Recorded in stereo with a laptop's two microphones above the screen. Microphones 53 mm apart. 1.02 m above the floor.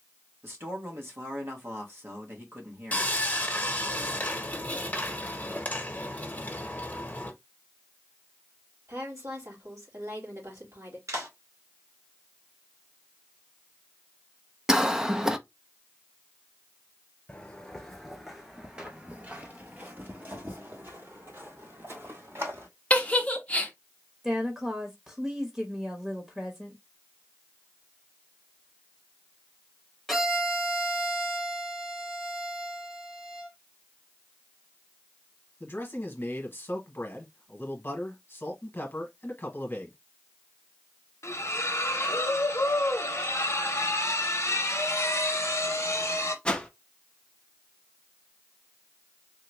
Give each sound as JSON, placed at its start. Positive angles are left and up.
{"t": 0.4, "sound": "a man speaking", "side_deg": -45, "distance_m": 1.2}
{"t": 2.9, "sound": "sawing", "side_deg": 30, "distance_m": 1.0}
{"t": 8.9, "sound": "a woman speaking", "side_deg": -75, "distance_m": 2.5}
{"t": 11.1, "sound": "a clap", "side_deg": -80, "distance_m": 1.5}
{"t": 14.7, "sound": "a cough", "side_deg": -10, "distance_m": 0.6}
{"t": 17.3, "sound": "footsteps", "side_deg": 20, "distance_m": 1.1}
{"t": 22.9, "sound": "a giggle", "side_deg": 25, "distance_m": 0.7}
{"t": 24.2, "sound": "a woman speaking", "side_deg": -20, "distance_m": 1.1}
{"t": 30.1, "sound": "a violin", "side_deg": 0, "distance_m": 1.2}
{"t": 35.6, "sound": "a man speaking", "side_deg": 40, "distance_m": 0.9}
{"t": 41.2, "sound": "a splash", "side_deg": 60, "distance_m": 0.6}
{"t": 46.5, "sound": "a whoosh", "side_deg": 20, "distance_m": 0.7}